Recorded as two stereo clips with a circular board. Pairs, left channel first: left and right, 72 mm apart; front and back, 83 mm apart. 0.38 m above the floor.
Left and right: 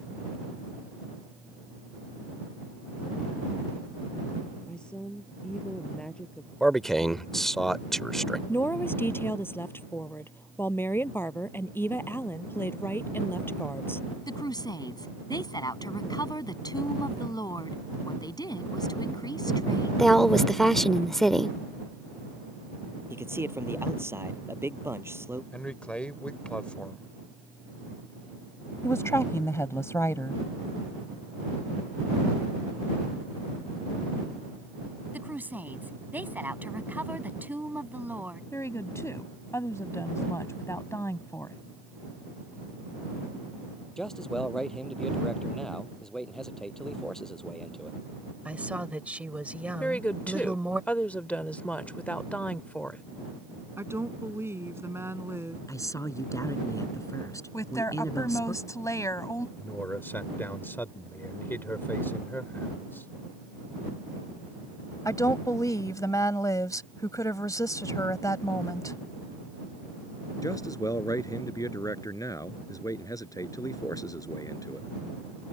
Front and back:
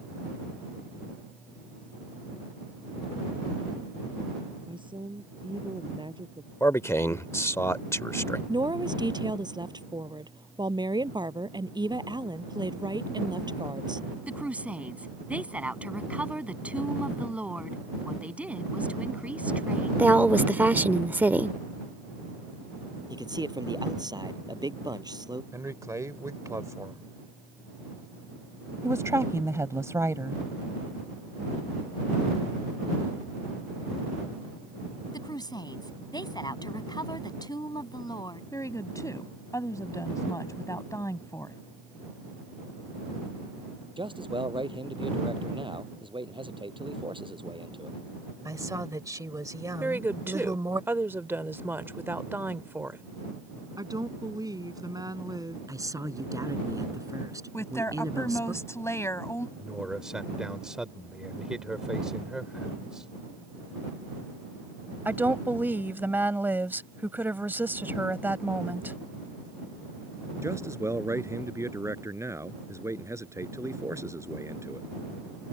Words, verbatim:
My son, evil magic of... Barbicane sought to restrain. Nora was detailed as left forward, while Marion Barber and Eva Allen played right and left guards. The Crusades. They set out to recover the tomb of the Lord. What they did was to increase trade. The owl was the fashion in the city. You could see it from the outside, a big bunch sloped. Henry Clay, Whig platform. He was tracking the headless rider. The Crusades. They set out to recover the tomb of the Lord. Very good, too. Others have done as much without dying for it. Just as well write him to be a director now as wait and hesitate till he forces his way into it. I saw that she was young. Very good, too. Little more. Others have done as much without dying for it. I don't believe the man lived. I saw you doubted me at the first. With we their uppermost layer. Oh. Nora sat down suddenly and hid her face in her hands. I don't believe the man lives who could have resisted her at that moment. Just as well write him to be a director now as wait and hesitate till he forces his way into it.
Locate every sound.
4.7 s a woman speaking: 170° left
6.6 s a man speaking: 10° left
8.5 s a woman speaking: 150° left
14.3 s a woman speaking: 105° left
20.0 s a woman speaking: 165° left
23.1 s a man speaking: 145° right
25.5 s a man speaking: 155° left
28.8 s a woman speaking: 135° left
35.1 s a woman speaking: 25° right
38.5 s a woman speaking: 45° left
44.0 s a man speaking: 175° left
48.5 s a woman speaking: 155° right
49.8 s a woman speaking: 145° left
53.8 s a woman speaking: 145° right
55.7 s a woman speaking: 135° left
57.5 s a woman speaking: 50° left
59.6 s a man speaking: 105° left
65.0 s a woman speaking: 115° left
70.4 s a man speaking: 125° left